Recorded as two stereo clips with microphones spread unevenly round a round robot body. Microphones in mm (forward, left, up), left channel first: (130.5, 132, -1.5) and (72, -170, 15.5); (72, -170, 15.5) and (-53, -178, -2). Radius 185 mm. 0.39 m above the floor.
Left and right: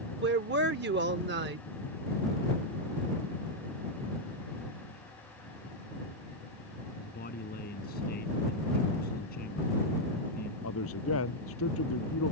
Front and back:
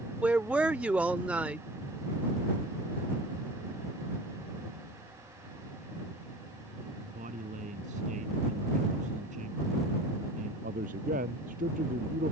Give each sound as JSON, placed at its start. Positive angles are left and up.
{"t": 0.2, "sound": "a man speaking", "azimuth_deg": -120}
{"t": 7.0, "sound": "a man speaking", "azimuth_deg": 145}
{"t": 10.6, "sound": "a man speaking", "azimuth_deg": 135}